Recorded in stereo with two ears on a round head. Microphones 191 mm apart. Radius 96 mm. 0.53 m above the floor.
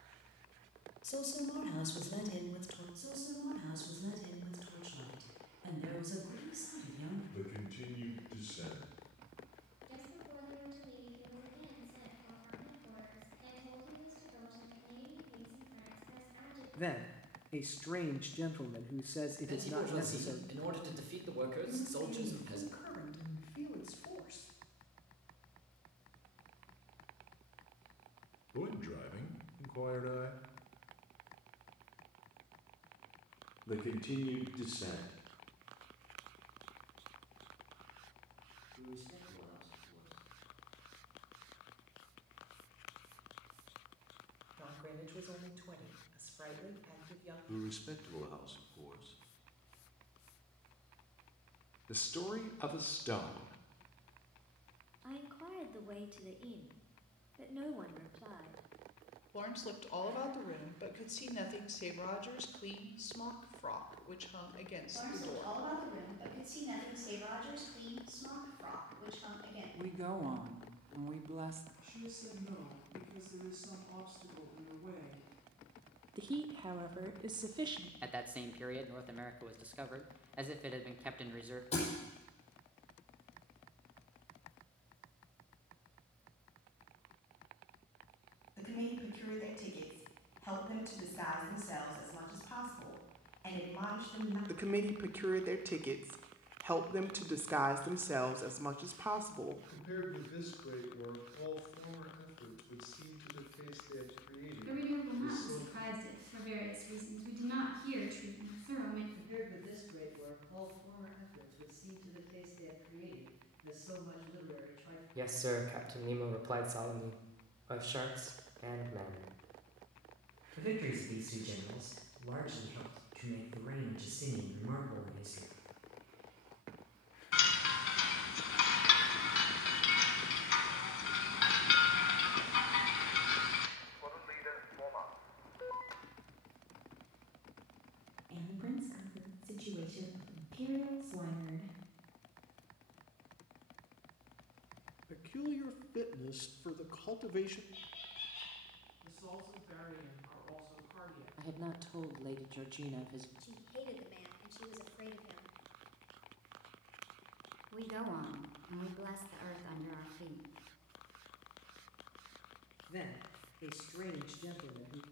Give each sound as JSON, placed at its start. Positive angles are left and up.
{"t": 1.0, "sound": "a woman speaking", "side_deg": 35, "distance_m": 2.0}
{"t": 3.0, "sound": "a woman speaking", "side_deg": -65, "distance_m": 3.0}
{"t": 7.3, "sound": "a man speaking", "side_deg": 35, "distance_m": 2.5}
{"t": 9.9, "sound": "a woman speaking", "side_deg": -25, "distance_m": 7.5}
{"t": 16.8, "sound": "a man speaking", "side_deg": 10, "distance_m": 0.6}
{"t": 19.4, "sound": "a man speaking", "side_deg": -55, "distance_m": 2.0}
{"t": 21.6, "sound": "a woman speaking", "side_deg": 50, "distance_m": 2.5}
{"t": 28.5, "sound": "a man speaking", "side_deg": 45, "distance_m": 1.4}
{"t": 33.7, "sound": "a man speaking", "side_deg": 20, "distance_m": 1.3}
{"t": 38.8, "sound": "a man speaking", "side_deg": -35, "distance_m": 5.0}
{"t": 44.6, "sound": "a woman speaking", "side_deg": -10, "distance_m": 2.5}
{"t": 47.5, "sound": "a man speaking", "side_deg": 0, "distance_m": 1.5}
{"t": 51.9, "sound": "a man speaking", "side_deg": 10, "distance_m": 1.3}
{"t": 55.0, "sound": "a woman speaking", "side_deg": -5, "distance_m": 1.3}
{"t": 59.3, "sound": "a woman speaking", "side_deg": 35, "distance_m": 1.4}
{"t": 64.9, "sound": "a woman speaking", "side_deg": -25, "distance_m": 3.5}
{"t": 69.8, "sound": "a woman speaking", "side_deg": -30, "distance_m": 1.1}
{"t": 71.8, "sound": "a woman speaking", "side_deg": -40, "distance_m": 4.5}
{"t": 76.2, "sound": "a woman speaking", "side_deg": -20, "distance_m": 0.8}
{"t": 78.0, "sound": "a man speaking", "side_deg": -5, "distance_m": 0.9}
{"t": 81.7, "sound": "a thud", "side_deg": 30, "distance_m": 5.5}
{"t": 88.6, "sound": "a woman speaking", "side_deg": 15, "distance_m": 4.0}
{"t": 94.5, "sound": "a woman speaking", "side_deg": -10, "distance_m": 0.9}
{"t": 99.7, "sound": "a man speaking", "side_deg": 60, "distance_m": 2.5}
{"t": 104.7, "sound": "a woman speaking", "side_deg": -45, "distance_m": 4.5}
{"t": 109.1, "sound": "a man speaking", "side_deg": -80, "distance_m": 5.5}
{"t": 115.2, "sound": "a man speaking", "side_deg": -20, "distance_m": 1.6}
{"t": 120.6, "sound": "a man speaking", "side_deg": -65, "distance_m": 2.0}
{"t": 127.3, "sound": "a chime", "side_deg": 60, "distance_m": 1.0}
{"t": 133.8, "sound": "a man speaking", "side_deg": 20, "distance_m": 1.4}
{"t": 138.3, "sound": "a woman speaking", "side_deg": -30, "distance_m": 1.6}
{"t": 145.1, "sound": "a man speaking", "side_deg": 40, "distance_m": 0.9}
{"t": 147.7, "sound": "laughter", "side_deg": 35, "distance_m": 2.5}
{"t": 149.0, "sound": "a woman speaking", "side_deg": -75, "distance_m": 5.0}
{"t": 151.4, "sound": "a woman speaking", "side_deg": -20, "distance_m": 1.0}
{"t": 153.4, "sound": "a woman speaking", "side_deg": 45, "distance_m": 1.9}
{"t": 157.7, "sound": "a woman speaking", "side_deg": -55, "distance_m": 1.6}
{"t": 162.9, "sound": "a man speaking", "side_deg": 50, "distance_m": 1.1}